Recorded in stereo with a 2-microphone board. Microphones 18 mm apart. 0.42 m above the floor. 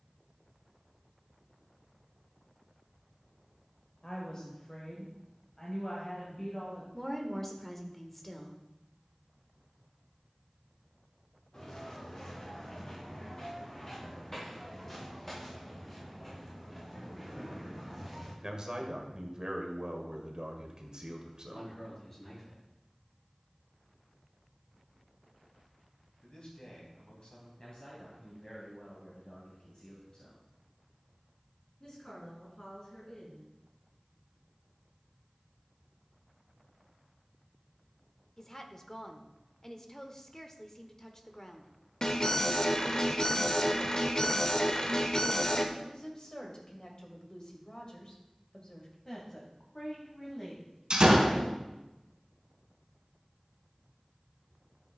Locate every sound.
4.0 s a woman speaking: 45° left (ahead or behind), 1.6 m; by 6.8 s 35° left (ahead or behind), 3 m
6.9 s a woman speaking: 10° left (ahead or behind), 1.4 m
11.5 s footsteps: 50° left (ahead or behind), 5.5 m; by 18.3 s 5° left (ahead or behind), 7 m
18.4 s a man speaking: 50° right (ahead or behind), 1.7 m
21.5 s a man speaking: 25° left (ahead or behind), 5.5 m
26.2 s a man speaking: 60° left (ahead or behind), 3.5 m
27.6 s a man speaking: 45° left (ahead or behind), 3 m
31.8 s a woman speaking: 40° left (ahead or behind), 5 m
38.4 s a woman speaking: 25° left (ahead or behind), 1.0 m
42.0 s an alarm: 40° left (ahead or behind), 1.0 m
45.8 s a woman speaking: 45° left (ahead or behind), 2.5 m
49.0 s a woman speaking: 25° left (ahead or behind), 1.9 m
50.9 s a door slam: 65° right (ahead or behind), 3 m